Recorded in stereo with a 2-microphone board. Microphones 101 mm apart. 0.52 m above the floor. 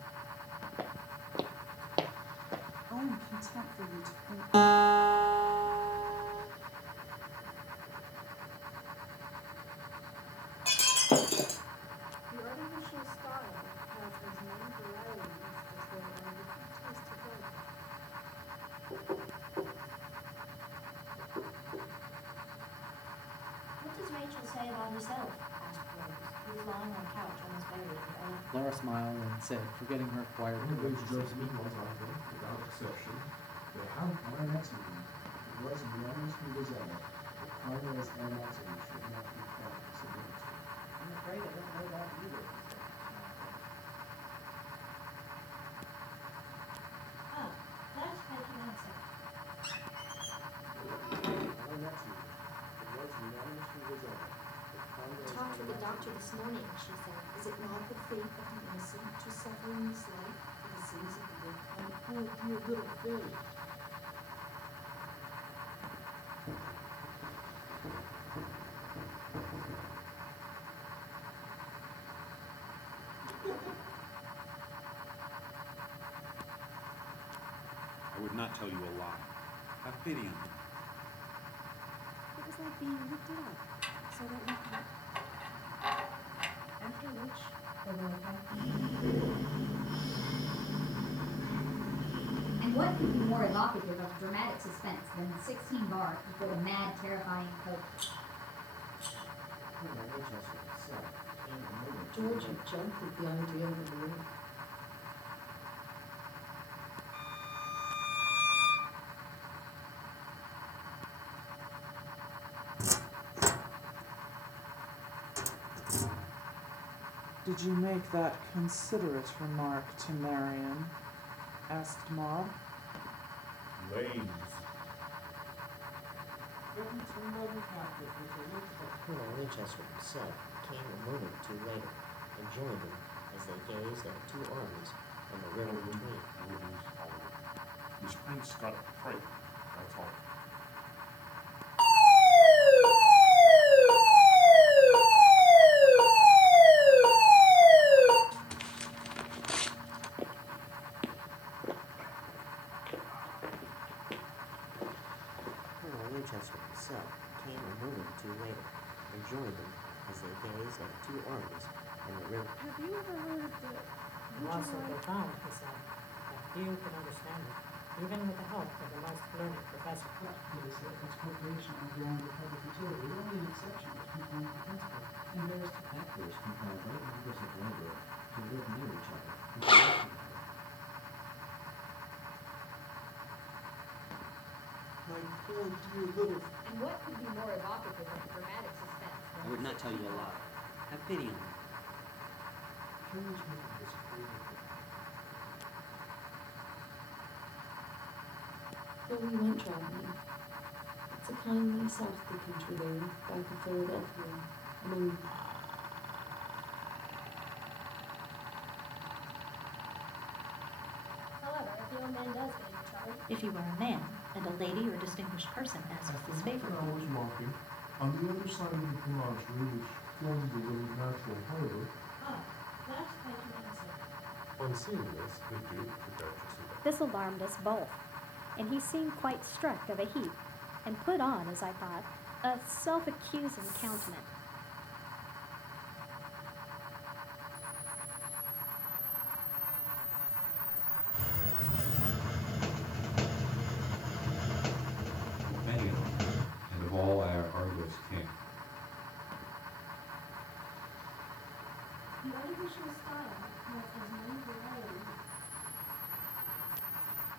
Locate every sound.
0.8 s footsteps: 20° right (ahead or behind), 1.0 m; by 2.8 s 30° right (ahead or behind), 1.4 m
2.9 s a woman speaking: 35° right (ahead or behind), 1.2 m
4.5 s a guitar: 85° right, 1.3 m
10.7 s breaking glass: 80° left, 2 m
12.3 s a woman speaking: 30° left (ahead or behind), 2 m
18.9 s knocking: 50° right (ahead or behind), 1.3 m
23.8 s a woman speaking: 10° left (ahead or behind), 4.5 m
28.5 s a man speaking: 5° right (ahead or behind), 1.2 m
30.6 s a man speaking: 35° left (ahead or behind), 6.5 m
34.2 s a man speaking: 35° left (ahead or behind), 6.5 m
41.0 s a man speaking: 15° left (ahead or behind), 4 m
47.3 s a woman speaking: 65° left (ahead or behind), 4.5 m
49.6 s a squeak: 55° left (ahead or behind), 2.5 m
51.6 s a man speaking: 25° left (ahead or behind), 1.7 m
55.2 s a woman speaking: 45° left (ahead or behind), 2 m
57.3 s a woman speaking: 40° left (ahead or behind), 2.5 m
61.7 s a man speaking: 35° left (ahead or behind), 6 m
66.5 s a rattle: 35° right (ahead or behind), 2.5 m
73.2 s laughter: 45° left (ahead or behind), 6.5 m
78.1 s a man speaking: 20° left (ahead or behind), 1.3 m
82.4 s a woman speaking: 5° left (ahead or behind), 0.8 m
83.8 s scissors: 10° right (ahead or behind), 0.7 m
86.8 s a woman speaking: 10° left (ahead or behind), 3 m
88.5 s breathing: 40° left (ahead or behind), 6 m
92.6 s a woman speaking: 35° left (ahead or behind), 5 m
98.0 s a rattle: 65° left (ahead or behind), 3.5 m
99.8 s a man speaking: 45° left (ahead or behind), 4.5 m
102.1 s a woman speaking: 60° left (ahead or behind), 3 m
107.1 s a violin: 25° right (ahead or behind), 4 m
112.8 s a cupboard door: 30° right (ahead or behind), 0.6 m
117.5 s a woman speaking: 35° right (ahead or behind), 0.8 m
123.8 s a man speaking: 20° left (ahead or behind), 3 m
126.7 s a man speaking: 30° left (ahead or behind), 4.5 m
129.0 s a man speaking: 50° right (ahead or behind), 1.7 m
135.7 s a man speaking: 5° left (ahead or behind), 2.5 m
141.8 s a fire alarm: 15° left (ahead or behind), 4.5 m
148.3 s tearing paper: 10° left (ahead or behind), 0.8 m
150.2 s footsteps: 20° right (ahead or behind), 0.5 m; by 155.7 s 5° right (ahead or behind), 3.5 m
155.8 s a man speaking: 25° right (ahead or behind), 1.0 m
162.6 s a woman speaking: centre (ahead or behind), 0.7 m
164.4 s a man speaking: 20° left (ahead or behind), 1.9 m
170.2 s a man speaking: 55° left (ahead or behind), 4.5 m
175.9 s a man speaking: 75° left (ahead or behind), 4.5 m
179.6 s a zipper: 60° left (ahead or behind), 0.7 m
185.1 s a man speaking: 40° left (ahead or behind), 1.9 m
186.7 s a woman speaking: 10° left (ahead or behind), 1.6 m
189.4 s a man speaking: centre (ahead or behind), 0.9 m
192.9 s a man speaking: 20° right (ahead or behind), 3.5 m
199.1 s a woman speaking: 60° left (ahead or behind), 2 m
205.2 s a rattle: 75° right (ahead or behind), 2 m
211.4 s a woman speaking: 45° left (ahead or behind), 2.5 m
213.3 s a woman speaking: 10° right (ahead or behind), 1.5 m
216.1 s a man speaking: 60° left (ahead or behind), 4 m
222.2 s a woman speaking: 60° left (ahead or behind), 4.5 m
224.6 s a man speaking: 30° left (ahead or behind), 2 m
226.8 s a woman speaking: 15° right (ahead or behind), 0.7 m
233.6 s a hiss: 25° right (ahead or behind), 4.5 m
237.6 s a camera shutter: 40° left (ahead or behind), 2 m
241.1 s a hiss: centre (ahead or behind), 3.5 m
245.5 s a man speaking: 30° left (ahead or behind), 5.5 m
252.2 s a woman speaking: 65° left (ahead or behind), 4 m
255.3 s a camera shutter: 35° right (ahead or behind), 2 m